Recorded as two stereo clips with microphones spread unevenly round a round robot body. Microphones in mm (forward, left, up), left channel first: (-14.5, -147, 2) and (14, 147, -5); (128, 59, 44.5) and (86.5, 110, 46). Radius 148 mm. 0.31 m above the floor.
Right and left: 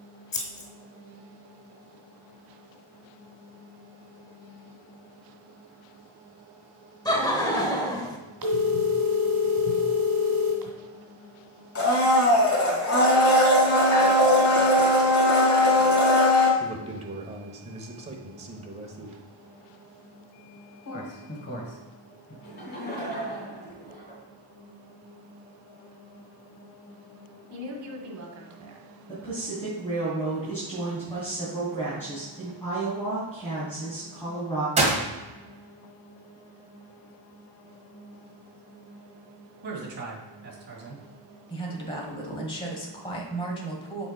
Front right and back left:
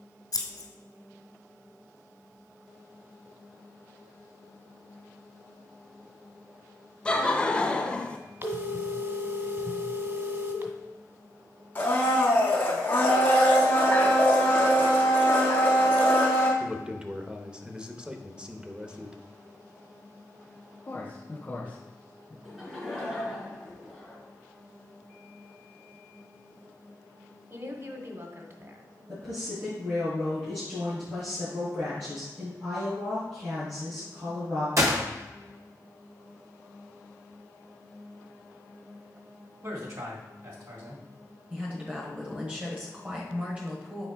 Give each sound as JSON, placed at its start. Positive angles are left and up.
{"t": 0.3, "sound": "scissors", "azimuth_deg": -30, "distance_m": 2.0}
{"t": 7.0, "sound": "laughter", "azimuth_deg": -40, "distance_m": 0.9}
{"t": 8.4, "sound": "a phone ringing", "azimuth_deg": 85, "distance_m": 1.9}
{"t": 11.8, "sound": "a blender", "azimuth_deg": -95, "distance_m": 2.0}
{"t": 16.6, "sound": "a man speaking", "azimuth_deg": 70, "distance_m": 0.9}
{"t": 20.9, "sound": "a man speaking", "azimuth_deg": -105, "distance_m": 1.8}
{"t": 22.4, "sound": "laughter", "azimuth_deg": -150, "distance_m": 3.0}
{"t": 27.5, "sound": "a woman speaking", "azimuth_deg": 95, "distance_m": 1.6}
{"t": 29.1, "sound": "a woman speaking", "azimuth_deg": -175, "distance_m": 2.5}
{"t": 34.8, "sound": "a gunshot", "azimuth_deg": 140, "distance_m": 1.5}
{"t": 39.6, "sound": "a man speaking", "azimuth_deg": 130, "distance_m": 2.5}
{"t": 41.5, "sound": "a woman speaking", "azimuth_deg": -165, "distance_m": 1.3}